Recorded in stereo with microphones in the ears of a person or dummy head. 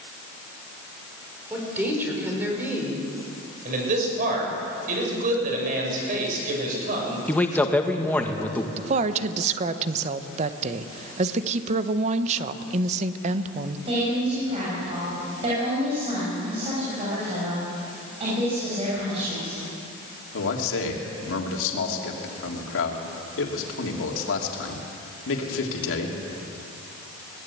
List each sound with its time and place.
1.5 s a woman speaking: 15° right (ahead or behind), 5.5 m
3.6 s a man speaking: 50° right (ahead or behind), 7.5 m
7.3 s a man speaking: 5° left (ahead or behind), 1.7 m
8.8 s a woman speaking: 45° right (ahead or behind), 1.0 m
13.9 s a woman speaking: 35° right (ahead or behind), 7 m
20.3 s a man speaking: 80° left, 3 m